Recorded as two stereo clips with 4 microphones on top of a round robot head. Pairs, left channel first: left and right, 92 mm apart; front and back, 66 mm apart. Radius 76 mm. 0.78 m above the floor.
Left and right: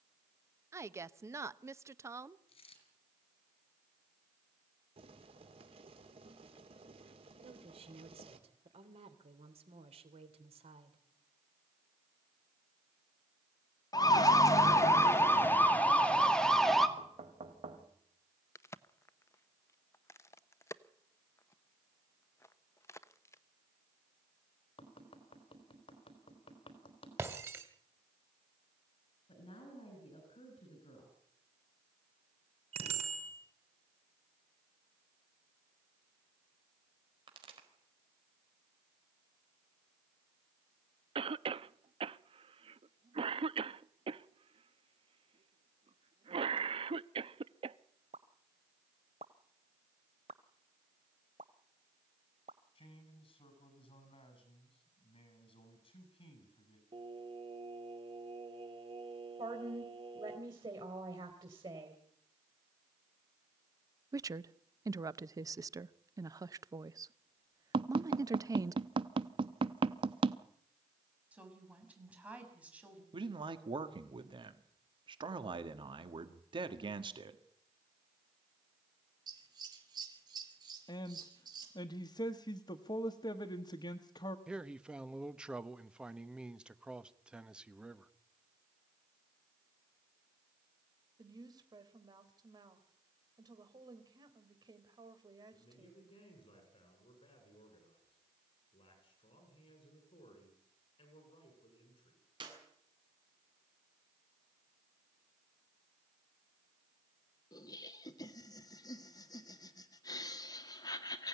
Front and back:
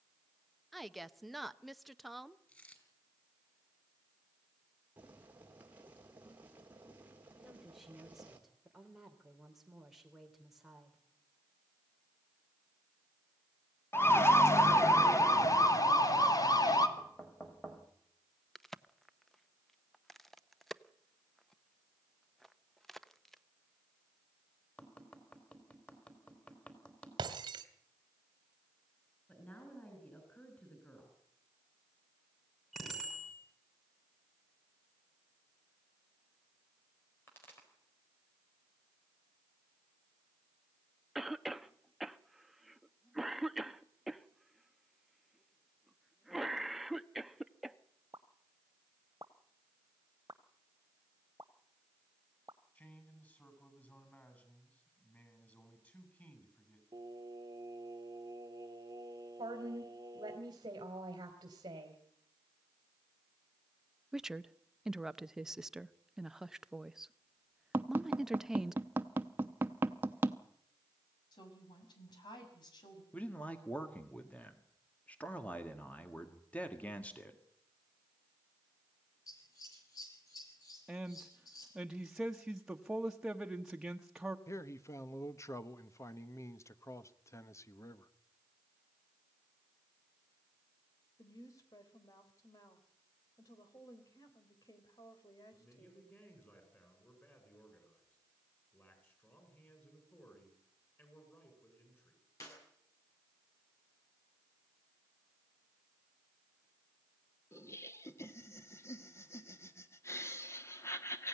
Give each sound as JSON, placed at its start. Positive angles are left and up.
{"t": 0.7, "sound": "a woman speaking", "azimuth_deg": -85, "distance_m": 0.9}
{"t": 2.5, "sound": "a dropped coin", "azimuth_deg": 70, "distance_m": 5.5}
{"t": 5.0, "sound": "boiling", "azimuth_deg": -110, "distance_m": 2.5}
{"t": 7.4, "sound": "a woman speaking", "azimuth_deg": -90, "distance_m": 3.5}
{"t": 13.9, "sound": "a siren", "azimuth_deg": 50, "distance_m": 2.5}
{"t": 17.0, "sound": "knocking", "azimuth_deg": -80, "distance_m": 3.0}
{"t": 18.6, "sound": "a crack", "azimuth_deg": 85, "distance_m": 0.9}
{"t": 24.8, "sound": "tapping", "azimuth_deg": 70, "distance_m": 4.0}
{"t": 27.2, "sound": "breaking glass", "azimuth_deg": -155, "distance_m": 1.7}
{"t": 29.3, "sound": "a woman speaking", "azimuth_deg": 70, "distance_m": 6.5}
{"t": 32.7, "sound": "a bicycle bell", "azimuth_deg": -85, "distance_m": 6.0}
{"t": 37.3, "sound": "a pop", "azimuth_deg": -65, "distance_m": 4.5}
{"t": 41.1, "sound": "a cough", "azimuth_deg": -90, "distance_m": 0.8}
{"t": 48.1, "sound": "a pop", "azimuth_deg": -120, "distance_m": 0.8}
{"t": 52.8, "sound": "a man speaking", "azimuth_deg": 65, "distance_m": 7.0}
{"t": 56.9, "sound": "singing", "azimuth_deg": -130, "distance_m": 1.7}
{"t": 59.4, "sound": "a woman speaking", "azimuth_deg": -140, "distance_m": 2.5}
{"t": 64.1, "sound": "a woman speaking", "azimuth_deg": -100, "distance_m": 0.7}
{"t": 67.7, "sound": "tapping", "azimuth_deg": -115, "distance_m": 0.8}
{"t": 71.3, "sound": "a woman speaking", "azimuth_deg": -15, "distance_m": 6.0}
{"t": 73.1, "sound": "a man speaking", "azimuth_deg": -70, "distance_m": 1.7}
{"t": 79.3, "sound": "scissors", "azimuth_deg": -50, "distance_m": 4.5}
{"t": 80.9, "sound": "a man speaking", "azimuth_deg": 105, "distance_m": 1.3}
{"t": 84.5, "sound": "a man speaking", "azimuth_deg": -15, "distance_m": 1.2}
{"t": 91.2, "sound": "a woman speaking", "azimuth_deg": -45, "distance_m": 3.0}
{"t": 95.5, "sound": "a man speaking", "azimuth_deg": 60, "distance_m": 7.5}
{"t": 102.4, "sound": "a clap", "azimuth_deg": -55, "distance_m": 8.0}
{"t": 107.5, "sound": "laughter", "azimuth_deg": 45, "distance_m": 1.8}